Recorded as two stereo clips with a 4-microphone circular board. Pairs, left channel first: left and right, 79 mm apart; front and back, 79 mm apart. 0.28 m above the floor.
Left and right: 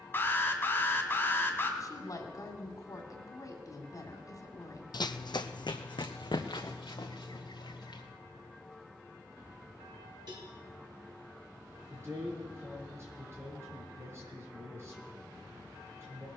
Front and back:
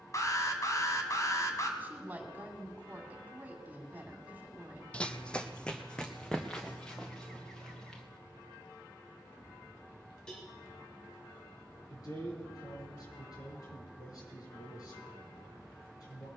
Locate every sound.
0.1 s an alarm: 35° left, 1.7 m
1.8 s a woman speaking: 115° left, 2 m
4.9 s running footsteps: 75° left, 0.6 m; by 8.0 s 80° left, 2.5 m
10.3 s a cowbell: 80° right, 3.5 m
11.9 s a man speaking: 35° right, 5 m